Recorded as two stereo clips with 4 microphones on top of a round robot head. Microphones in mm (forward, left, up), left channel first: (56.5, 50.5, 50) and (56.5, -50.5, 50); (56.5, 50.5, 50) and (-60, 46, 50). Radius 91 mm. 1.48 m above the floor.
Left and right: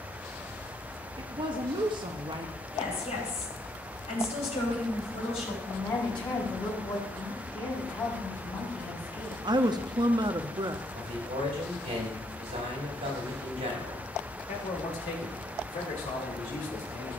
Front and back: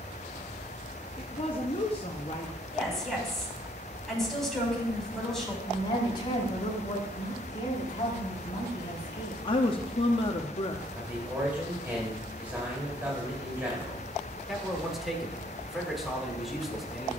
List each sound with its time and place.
1.2 s a woman speaking: 50° right, 0.7 m
2.7 s a woman speaking: 90° left, 5.5 m
5.7 s a woman speaking: 50° left, 4 m
9.4 s a woman speaking: 45° right, 0.6 m
10.9 s a man speaking: 100° right, 2.5 m
14.5 s a man speaking: 95° left, 2.5 m